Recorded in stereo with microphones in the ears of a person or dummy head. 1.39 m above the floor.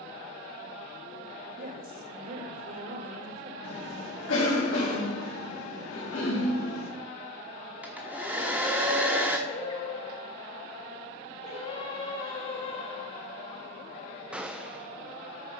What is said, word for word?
Yes, very phenomenal.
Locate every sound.
1.6 s a woman speaking: 55° right (ahead or behind), 1.8 m
3.6 s a cough: 85° left, 3 m
7.8 s a hair dryer: 10° right (ahead or behind), 1.2 m
9.5 s singing: 30° left (ahead or behind), 1.4 m
14.3 s a gunshot: 10° right (ahead or behind), 0.6 m